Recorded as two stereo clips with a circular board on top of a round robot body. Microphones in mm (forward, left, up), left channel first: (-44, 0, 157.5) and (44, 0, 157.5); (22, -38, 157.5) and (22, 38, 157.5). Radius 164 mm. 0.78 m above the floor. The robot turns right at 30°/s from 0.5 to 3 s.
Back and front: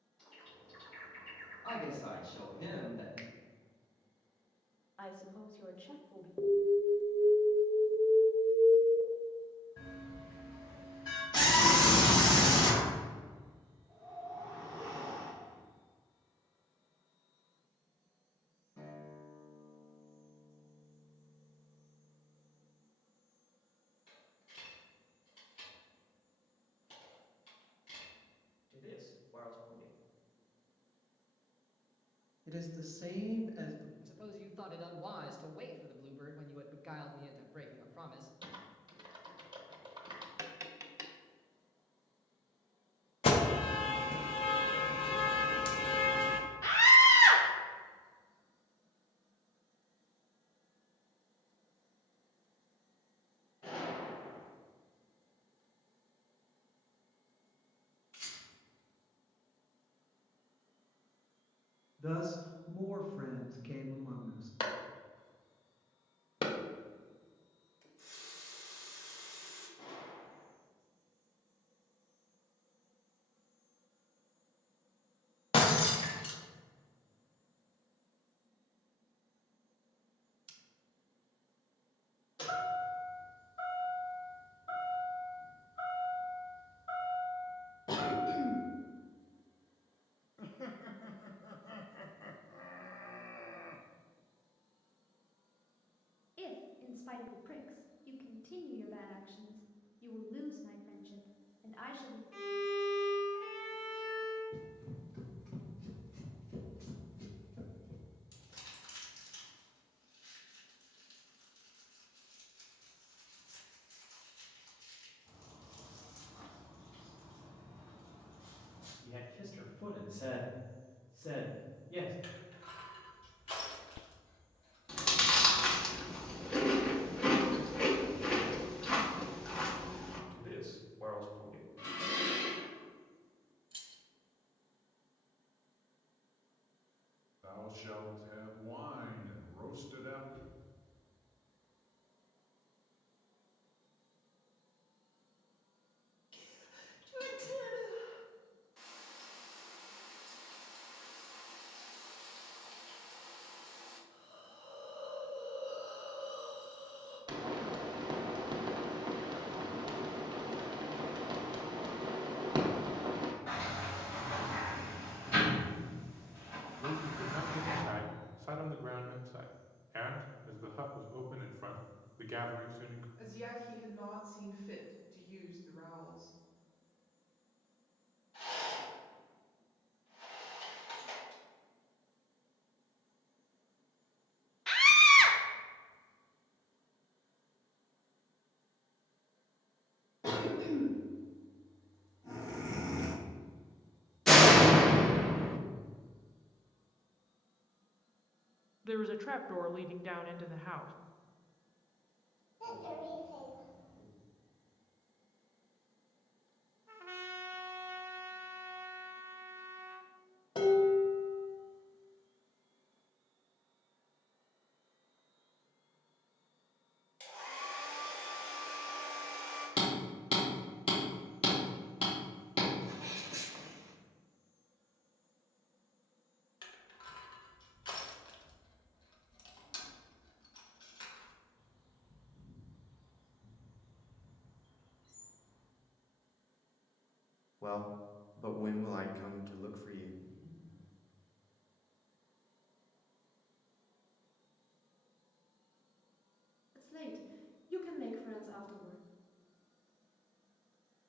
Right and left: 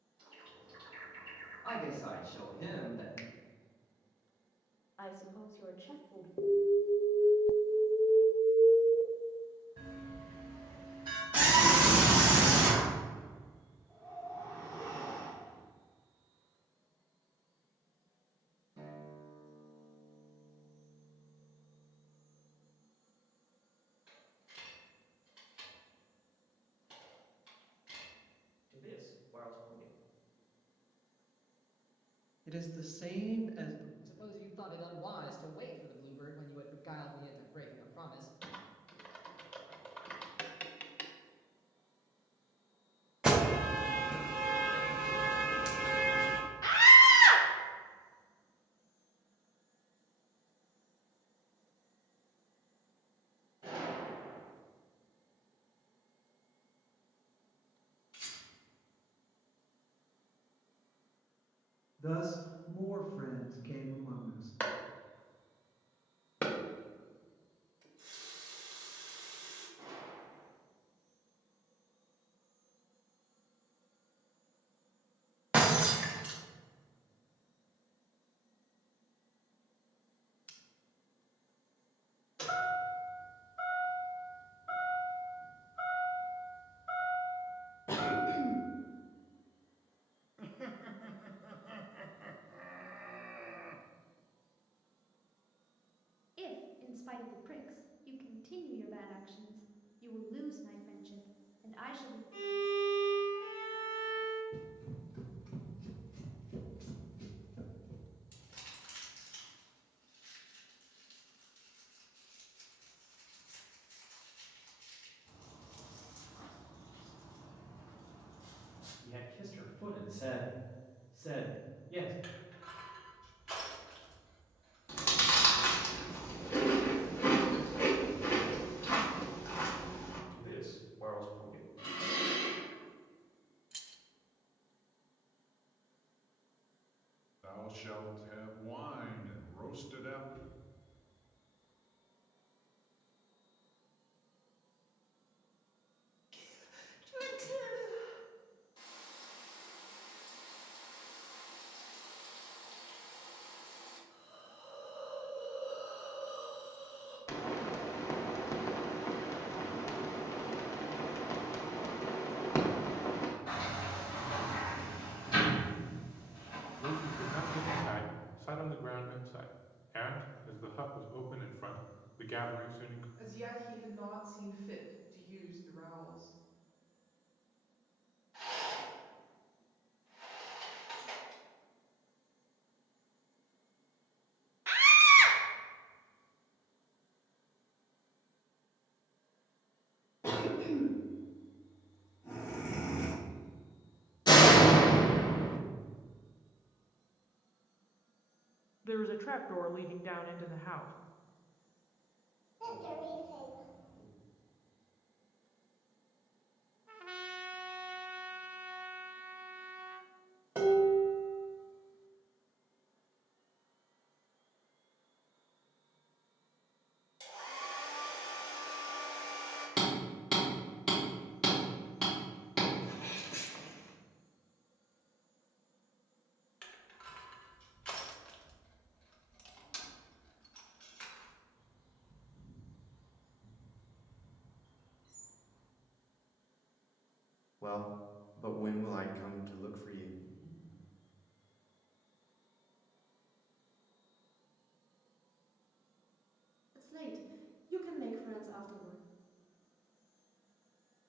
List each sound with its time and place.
0.2 s a bird: 95° left, 1.3 m; by 1.9 s 135° left, 1.3 m
1.6 s a woman speaking: 165° right, 1.7 m; by 3.1 s 125° right, 1.7 m
3.2 s a finger snap: 60° right, 0.8 m
5.0 s a woman speaking: 115° right, 1.1 m
6.4 s an alarm: 75° right, 0.6 m
9.8 s a bell: 135° left, 0.7 m
11.3 s a scream: 155° left, 1.6 m
13.9 s a whoosh: 135° right, 1.4 m
18.8 s a guitar: 130° left, 1.5 m
24.1 s a dropped coin: 170° left, 1.3 m
28.7 s a man speaking: 145° left, 1.5 m
32.5 s a woman speaking: 15° left, 1.0 m
34.0 s a man speaking: 80° right, 0.6 m
38.4 s typing on a keyboard: 15° right, 0.9 m
40.4 s tapping: 30° right, 0.7 m
43.2 s an alarm: 170° left, 0.6 m
46.6 s a scream: 130° right, 1.4 m
53.6 s a gunshot: 135° left, 1.4 m
58.1 s a rattle: 115° right, 1.9 m
62.0 s a woman speaking: 100° right, 0.9 m
64.6 s a clap: 160° right, 0.6 m
67.8 s a running tap: 120° left, 0.9 m
69.8 s a gunshot: 140° left, 0.5 m
75.5 s breaking glass: 165° left, 0.5 m
80.5 s scissors: 20° right, 0.5 m
82.4 s a chime: 165° right, 1.6 m
87.9 s a cough: 145° right, 0.7 m
90.4 s laughter: 165° left, 0.6 m
96.4 s a woman speaking: 150° left, 0.8 m
102.3 s a violin: 85° right, 0.6 m
104.5 s running footsteps: 45° right, 0.8 m; by 108.0 s 130° right, 2 m
108.3 s crumpling: 155° right, 1.8 m
115.3 s footsteps: 100° right, 1.7 m; by 118.9 s 130° right, 3.5 m
119.0 s a man speaking: straight behind, 1.2 m
122.2 s crushing: 175° left, 1.2 m
124.9 s chewing: 110° right, 1.0 m
130.3 s a man speaking: 110° right, 1.9 m
131.8 s dishes clattering: 120° right, 2.0 m
133.7 s keys jangling: 5° left, 0.7 m
137.4 s a man speaking: 5° right, 1.1 m
140.3 s a cupboard door: 145° right, 0.6 m
146.3 s a sneeze: straight behind, 1.3 m
148.8 s frying: 95° right, 0.6 m
154.1 s a hiss: 170° left, 1.2 m
157.3 s a pop: 35° right, 0.6 m
163.5 s a sliding door: 110° right, 1.0 m
166.8 s a man speaking: 45° right, 0.9 m
173.2 s a woman speaking: 135° left, 1.2 m
178.3 s a rattle: 175° left, 1.1 m
184.7 s a scream: 100° left, 0.9 m
190.2 s a cough: 135° right, 1.4 m
194.3 s a door slam: 95° right, 0.6 m
198.8 s a woman speaking: 80° right, 0.5 m
202.6 s a child speaking: 175° right, 1.9 m
206.9 s a trumpet: 35° left, 0.6 m
210.6 s dishes clattering: 155° left, 0.8 m
217.2 s a hair dryer: 110° right, 1.7 m
219.8 s hammering: 175° right, 0.6 m
222.8 s a sneeze: 45° right, 0.8 m
226.6 s crushing: 165° right, 0.9 m
231.6 s a bird: 165° left, 1.6 m
237.6 s a man speaking: 135° right, 0.7 m
240.2 s breathing: 160° left, 1.4 m
246.8 s a woman speaking: 120° left, 1.5 m